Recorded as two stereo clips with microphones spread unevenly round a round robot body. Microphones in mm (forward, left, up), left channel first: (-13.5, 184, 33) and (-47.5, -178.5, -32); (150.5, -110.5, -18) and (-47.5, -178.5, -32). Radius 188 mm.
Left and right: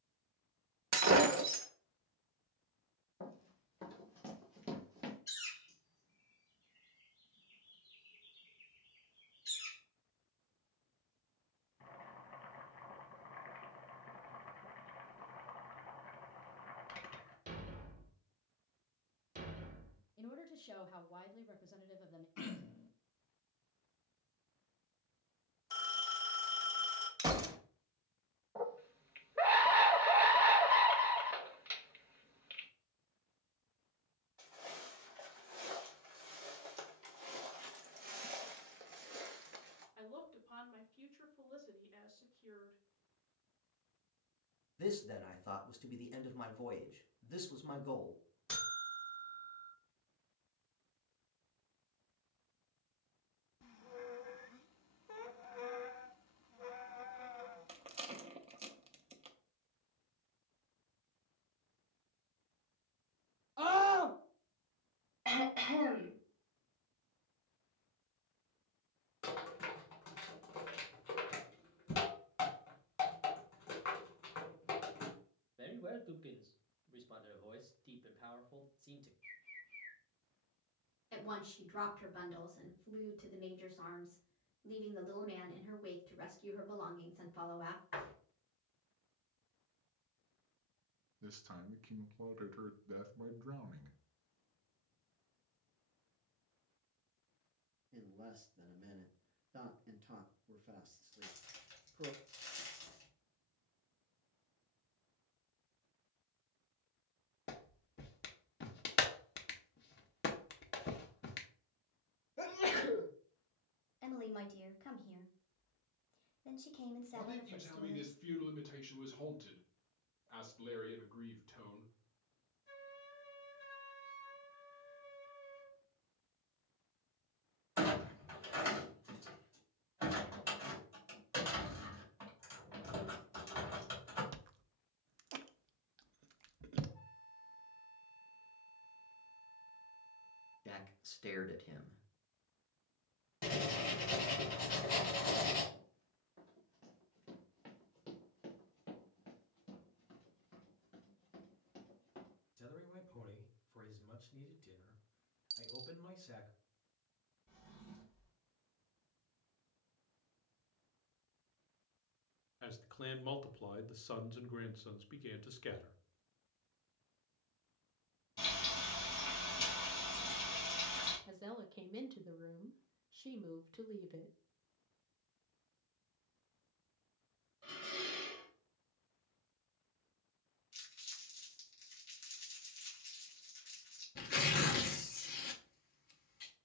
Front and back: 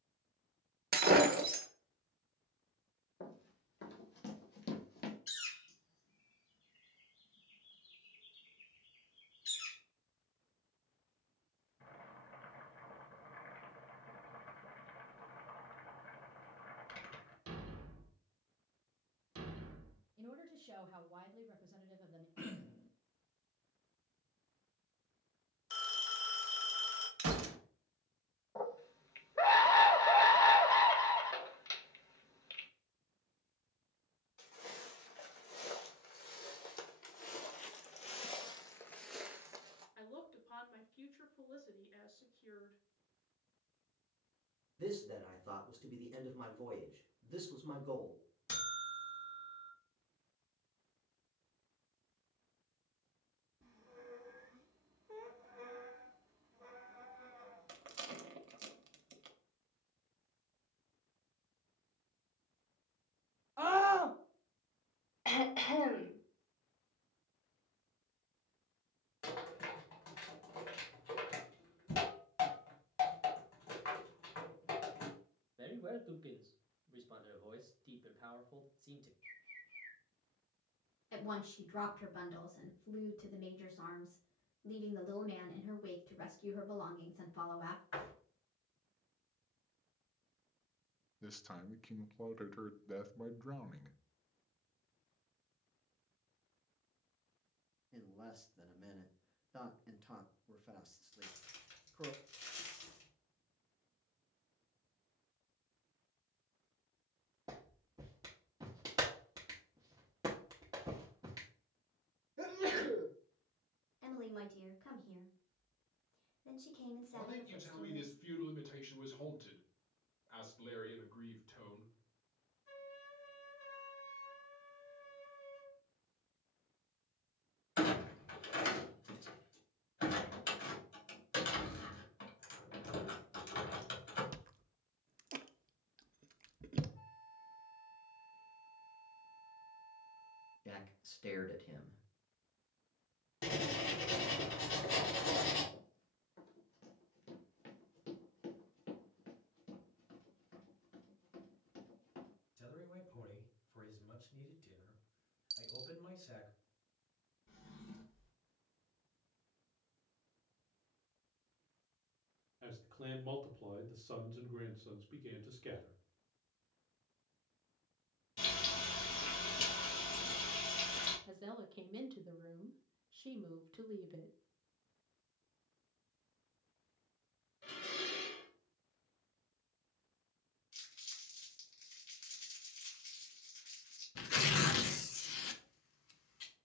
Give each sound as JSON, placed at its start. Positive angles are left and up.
{"t": 0.9, "sound": "breaking glass", "azimuth_deg": -135, "distance_m": 1.0}
{"t": 3.2, "sound": "running footsteps", "azimuth_deg": 30, "distance_m": 1.4}
{"t": 5.3, "sound": "a bird", "azimuth_deg": 0, "distance_m": 1.2}
{"t": 11.8, "sound": "boiling", "azimuth_deg": 40, "distance_m": 1.4}
{"t": 17.5, "sound": "a thud", "azimuth_deg": -165, "distance_m": 0.7}
{"t": 20.2, "sound": "a woman speaking", "azimuth_deg": 170, "distance_m": 0.7}
{"t": 22.4, "sound": "throat clearing", "azimuth_deg": 100, "distance_m": 1.2}
{"t": 25.7, "sound": "a phone ringing", "azimuth_deg": 0, "distance_m": 1.4}
{"t": 27.2, "sound": "a gunshot", "azimuth_deg": -175, "distance_m": 0.7}
{"t": 28.6, "sound": "a scream", "azimuth_deg": -45, "distance_m": 0.6}
{"t": 34.4, "sound": "footsteps", "azimuth_deg": -15, "distance_m": 2.5}
{"t": 40.0, "sound": "a woman speaking", "azimuth_deg": -15, "distance_m": 3.0}
{"t": 44.8, "sound": "a man speaking", "azimuth_deg": 155, "distance_m": 1.2}
{"t": 48.5, "sound": "a buzzer", "azimuth_deg": -10, "distance_m": 2.5}
{"t": 53.6, "sound": "a squeak", "azimuth_deg": 135, "distance_m": 0.5}
{"t": 57.7, "sound": "a rattle", "azimuth_deg": -160, "distance_m": 0.5}
{"t": 63.6, "sound": "a scream", "azimuth_deg": -110, "distance_m": 0.6}
{"t": 65.2, "sound": "throat clearing", "azimuth_deg": -35, "distance_m": 1.4}
{"t": 69.2, "sound": "a rattle", "azimuth_deg": 30, "distance_m": 1.9}
{"t": 75.6, "sound": "a man speaking", "azimuth_deg": -135, "distance_m": 0.9}
{"t": 79.2, "sound": "a bird", "azimuth_deg": 10, "distance_m": 3.5}
{"t": 81.1, "sound": "a woman speaking", "azimuth_deg": 5, "distance_m": 2.5}
{"t": 87.9, "sound": "a door slam", "azimuth_deg": 20, "distance_m": 2.5}
{"t": 91.2, "sound": "a man speaking", "azimuth_deg": -75, "distance_m": 0.7}
{"t": 97.9, "sound": "a man speaking", "azimuth_deg": -80, "distance_m": 0.9}
{"t": 101.1, "sound": "a crack", "azimuth_deg": 15, "distance_m": 3.0}
{"t": 107.5, "sound": "a clap", "azimuth_deg": 140, "distance_m": 0.8}
{"t": 112.4, "sound": "a sneeze", "azimuth_deg": 160, "distance_m": 1.0}
{"t": 114.0, "sound": "a woman speaking", "azimuth_deg": 45, "distance_m": 1.1}
{"t": 117.1, "sound": "a man speaking", "azimuth_deg": 35, "distance_m": 1.7}
{"t": 122.7, "sound": "a flute", "azimuth_deg": 20, "distance_m": 1.4}
{"t": 127.8, "sound": "a clunk", "azimuth_deg": -15, "distance_m": 2.5}
{"t": 134.3, "sound": "chewing", "azimuth_deg": -105, "distance_m": 0.6}
{"t": 136.9, "sound": "a flute", "azimuth_deg": 0, "distance_m": 3.5}
{"t": 140.7, "sound": "a man speaking", "azimuth_deg": 30, "distance_m": 0.7}
{"t": 143.4, "sound": "writing", "azimuth_deg": 20, "distance_m": 1.3}
{"t": 145.7, "sound": "running footsteps", "azimuth_deg": -30, "distance_m": 1.7}
{"t": 152.6, "sound": "a man speaking", "azimuth_deg": 15, "distance_m": 3.5}
{"t": 155.5, "sound": "a dropped coin", "azimuth_deg": -115, "distance_m": 0.5}
{"t": 157.5, "sound": "a drawer", "azimuth_deg": 0, "distance_m": 1.0}
{"t": 162.6, "sound": "a man speaking", "azimuth_deg": 140, "distance_m": 0.8}
{"t": 168.4, "sound": "frying", "azimuth_deg": 5, "distance_m": 3.0}
{"t": 171.3, "sound": "a woman speaking", "azimuth_deg": -135, "distance_m": 0.6}
{"t": 177.6, "sound": "dishes clattering", "azimuth_deg": -15, "distance_m": 1.9}
{"t": 180.7, "sound": "crumpling", "azimuth_deg": 10, "distance_m": 3.0}
{"t": 184.2, "sound": "tearing paper", "azimuth_deg": 15, "distance_m": 0.6}